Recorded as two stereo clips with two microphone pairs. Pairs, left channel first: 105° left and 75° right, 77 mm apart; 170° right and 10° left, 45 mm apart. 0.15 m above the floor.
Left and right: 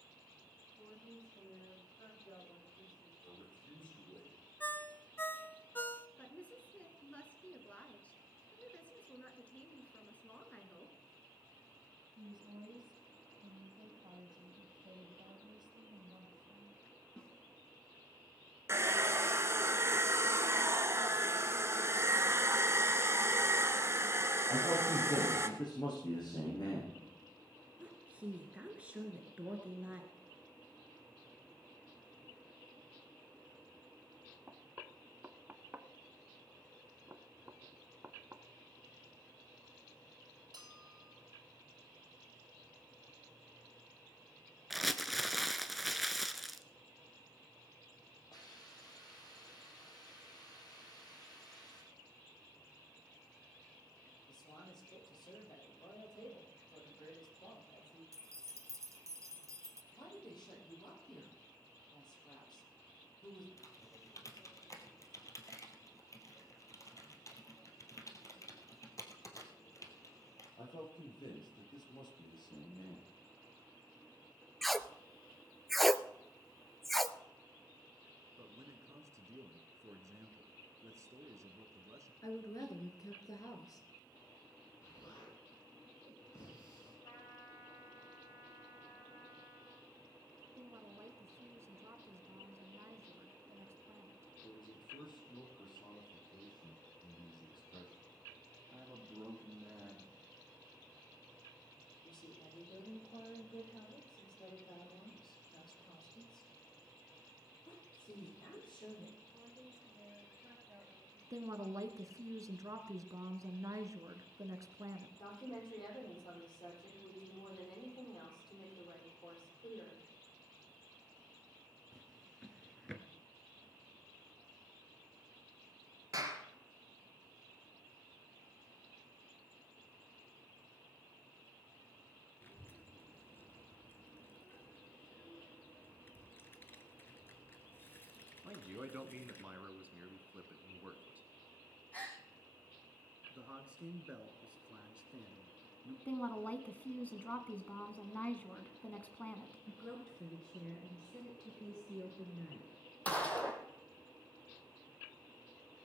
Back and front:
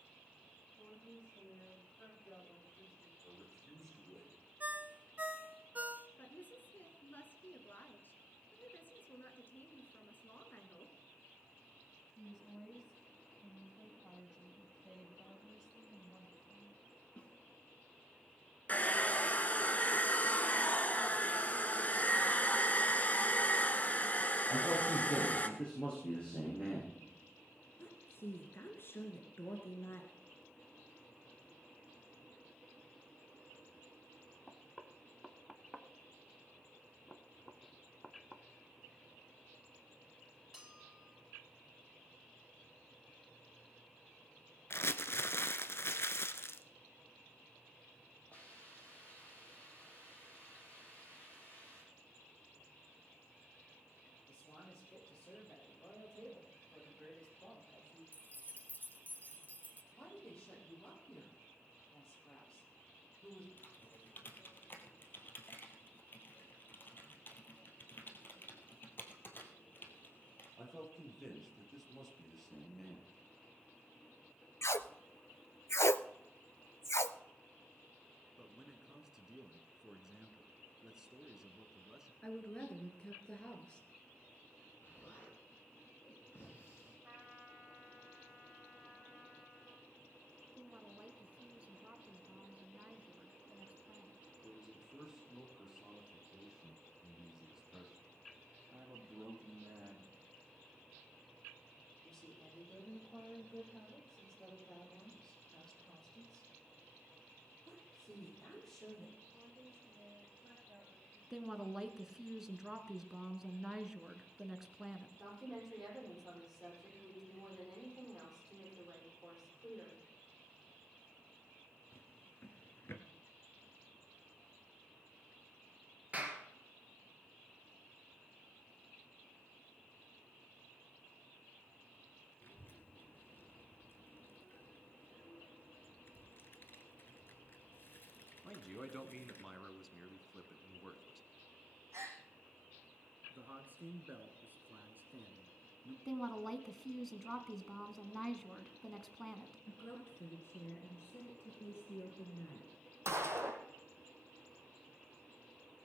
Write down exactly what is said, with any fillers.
Or refuse to wait. But Missus Smith must be obliged. Your business will not detain you from us long, I hope. He was always painful quality and played barbarously and wonderfully. I felt convinced that this must be the same man. See, I'm sure that Dorothy and I... Swan is fit to serve at the royal table, for the bird is plump of food. Why did they shut you up here? Asked Scraps, who was... I felt convinced that this must be the same man. But when it comes to dealing, for example, with stories of what the lesson... I would rather have kept the house. Good habits instead of bad ones, asked Constance. See, I'm sure that they want to light the fuse and drop these bombs on Nyjord, the next planet. Documentary evidence on this subject would do more than anything else to make the right course clear. Mind you, I don't mean that Myra was merely flippant and worthless. The Hogskin belt was flagged thin. They want to light the fuse and drop these bombs on Nyjord, the next planet. He groped for the chair and set it to face the open night.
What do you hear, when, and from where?
0.8 s a woman speaking: 135° left, 9.5 m
3.2 s a man speaking: 110° left, 9.5 m
4.6 s a ringtone: 50° left, 0.8 m
6.2 s a woman speaking: 170° left, 1.8 m
12.2 s a woman speaking: 65° right, 3 m
17.2 s a snare drum: 165° left, 1.6 m
18.7 s a hair dryer: 120° right, 1.1 m
24.5 s a man speaking: 125° left, 6.5 m
27.8 s a woman speaking: 150° right, 1.9 m
34.5 s knocking: 80° right, 1.0 m
40.5 s a bell: 70° right, 3.5 m
44.7 s crumpling: 170° right, 0.8 m
48.3 s a hiss: 135° left, 5 m
54.3 s a man speaking: 125° left, 5 m
58.1 s keys jangling: 120° right, 1.5 m
59.9 s a woman speaking: 125° left, 6 m
63.6 s typing on a keyboard: 150° left, 1.8 m
70.6 s a man speaking: 105° left, 3.5 m
74.6 s tape being pulled: 170° right, 0.5 m
78.4 s a man speaking: 60° right, 1.4 m
82.2 s a woman speaking: 125° left, 2.5 m
84.8 s an explosion: 150° left, 8 m
87.0 s a trumpet: 75° left, 4.5 m
90.5 s a woman speaking: 40° right, 1.4 m
94.4 s a man speaking: 90° left, 4 m
98.7 s a man speaking: 5° right, 3.5 m
102.0 s a woman speaking: 115° left, 5.5 m
107.7 s a woman speaking: 110° left, 7.5 m
109.3 s a woman speaking: 15° left, 4.5 m
111.3 s a woman speaking: 65° right, 1.4 m
115.2 s a woman speaking: 95° left, 7 m
121.9 s a drawer: 170° right, 1.3 m
126.1 s a clap: 45° right, 2.5 m
132.4 s a child speaking: 160° left, 1.6 m
138.4 s a man speaking: 75° right, 1.1 m
141.9 s a gasp: 35° left, 4.5 m
143.3 s a man speaking: 5° right, 1.6 m
146.1 s a woman speaking: 105° left, 1.0 m
149.7 s a woman speaking: straight behind, 2.5 m
153.1 s a gunshot: 35° left, 1.8 m